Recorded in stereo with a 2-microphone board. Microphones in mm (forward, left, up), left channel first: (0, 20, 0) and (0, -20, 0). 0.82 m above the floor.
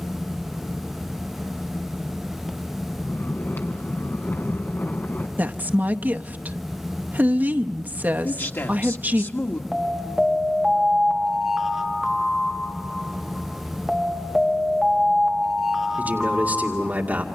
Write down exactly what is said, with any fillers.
That's my gift. Helene says I have G. Smooth. Did you notice to whom I bow?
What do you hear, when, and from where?
3.0 s snoring: 65° left (ahead or behind), 2.5 m
5.4 s a woman speaking: 45° right (ahead or behind), 0.8 m
8.2 s a man speaking: 70° left (ahead or behind), 1.9 m
9.7 s an alarm: 5° right (ahead or behind), 2 m
16.0 s a man speaking: 45° right (ahead or behind), 2.5 m